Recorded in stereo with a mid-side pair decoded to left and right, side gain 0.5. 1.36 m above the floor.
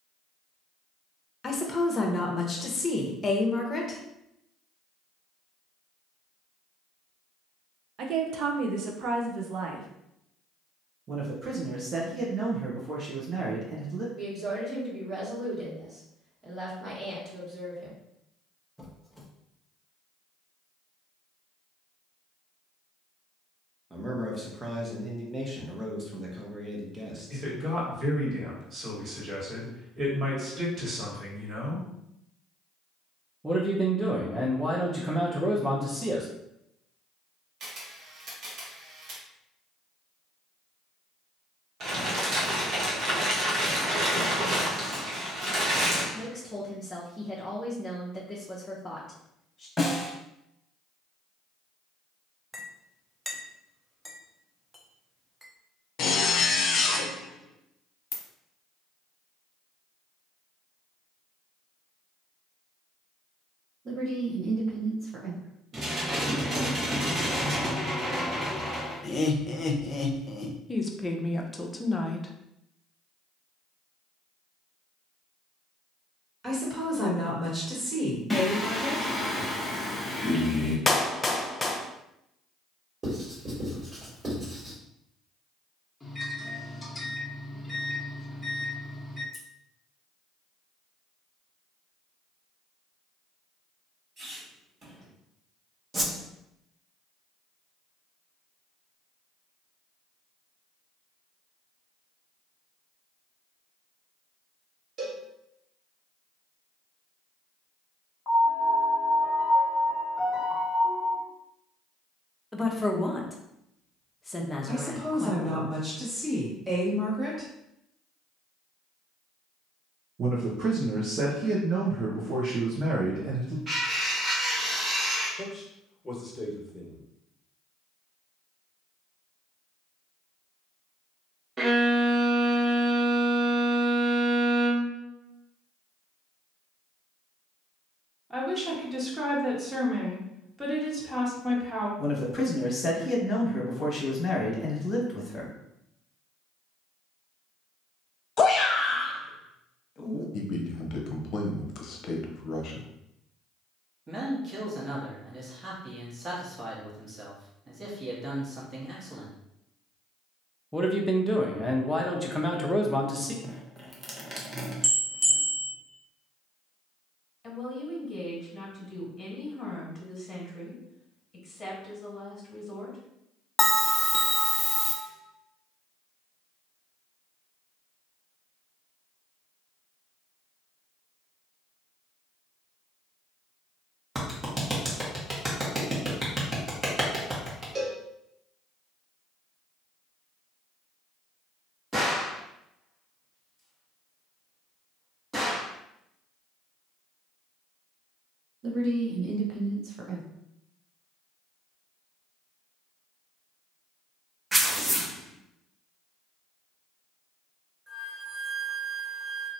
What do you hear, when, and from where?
1.4 s a woman speaking: 30° left, 0.9 m
8.0 s a woman speaking: 65° right, 0.7 m
11.1 s a man speaking: 45° right, 0.8 m
14.2 s a woman speaking: 35° right, 1.6 m
18.8 s a squeak: 5° right, 0.9 m
23.9 s a man speaking: 20° right, 1.1 m
27.3 s a man speaking: 40° right, 1.7 m
33.4 s a man speaking: 10° right, 0.8 m
37.6 s a camera shutter: 60° right, 1.2 m
41.8 s crumpling: 60° right, 1.3 m
46.1 s a woman speaking: 15° left, 0.7 m
49.8 s a snare drum: 15° left, 1.5 m
52.5 s a clink: 5° right, 0.7 m
56.0 s a zipper: 65° left, 0.5 m
58.1 s a ringtone: 70° left, 0.8 m
63.9 s a woman speaking: 50° right, 0.8 m
65.7 s dishes clattering: 40° right, 1.2 m
69.0 s laughter: 35° left, 0.8 m
70.7 s a woman speaking: 20° left, 0.6 m
76.4 s a woman speaking: 30° right, 1.7 m
78.3 s singing: straight ahead, 0.9 m
80.9 s a clap: 20° left, 0.7 m
83.0 s writing: 35° right, 1.8 m
86.0 s a microwave: 15° left, 1.2 m
89.3 s scissors: 35° right, 1.0 m
94.2 s a squeak: 35° right, 1.9 m
95.9 s a whoosh: 30° right, 1.0 m
105.0 s a cowbell: 65° right, 1.2 m
108.3 s a piano: straight ahead, 1.5 m
112.5 s a woman speaking: 15° left, 0.8 m
114.7 s a woman speaking: 15° right, 1.6 m
120.2 s a man speaking: 55° right, 0.9 m
123.7 s cutlery clinking: 30° right, 1.4 m
125.4 s a man speaking: 15° left, 1.3 m
131.6 s a violin: 35° right, 0.5 m
138.3 s a woman speaking: 20° right, 1.4 m
142.0 s a man speaking: 30° left, 1.4 m
148.4 s a shout: 40° left, 1.1 m
150.3 s a man speaking: 60° left, 0.7 m
154.1 s a man speaking: 35° right, 1.4 m
160.7 s a man speaking: straight ahead, 0.8 m
163.4 s dripping: 20° right, 0.9 m
164.8 s a bell: 30° right, 1.3 m
167.4 s a woman speaking: 30° left, 1.5 m
173.6 s a bell: 25° left, 0.7 m
184.2 s a clap: 20° right, 1.2 m
187.8 s a cowbell: 45° right, 1.2 m
191.9 s a gunshot: 20° right, 1.8 m
198.6 s a woman speaking: 65° right, 0.9 m
204.5 s tearing paper: 20° right, 0.7 m
207.9 s a flute: 25° right, 1.7 m